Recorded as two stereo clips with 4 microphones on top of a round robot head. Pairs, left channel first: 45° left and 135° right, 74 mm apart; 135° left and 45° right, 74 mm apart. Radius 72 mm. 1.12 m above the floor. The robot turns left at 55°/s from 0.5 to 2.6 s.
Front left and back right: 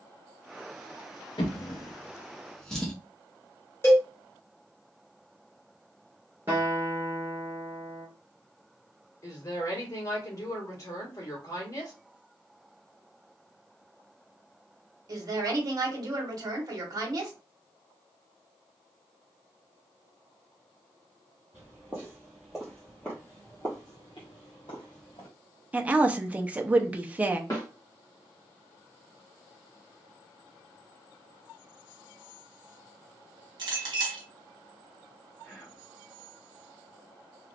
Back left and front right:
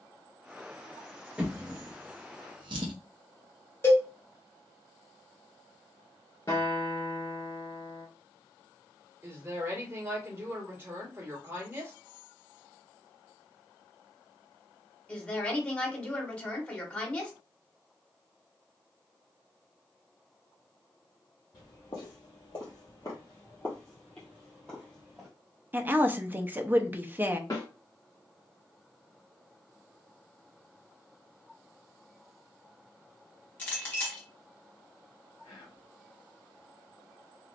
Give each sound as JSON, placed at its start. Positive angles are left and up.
{"t": 1.4, "sound": "a drawer", "azimuth_deg": 30, "distance_m": 0.6}
{"t": 3.8, "sound": "a cowbell", "azimuth_deg": 85, "distance_m": 1.0}
{"t": 6.5, "sound": "a guitar", "azimuth_deg": 180, "distance_m": 0.8}
{"t": 9.2, "sound": "a woman speaking", "azimuth_deg": 10, "distance_m": 1.6}
{"t": 15.1, "sound": "a woman speaking", "azimuth_deg": -155, "distance_m": 1.4}
{"t": 21.5, "sound": "footsteps", "azimuth_deg": 165, "distance_m": 1.4}
{"t": 25.7, "sound": "a woman speaking", "azimuth_deg": -85, "distance_m": 0.6}
{"t": 27.5, "sound": "a snare drum", "azimuth_deg": 90, "distance_m": 1.1}
{"t": 33.6, "sound": "a clink", "azimuth_deg": -155, "distance_m": 1.4}
{"t": 35.4, "sound": "whispering", "azimuth_deg": 115, "distance_m": 1.1}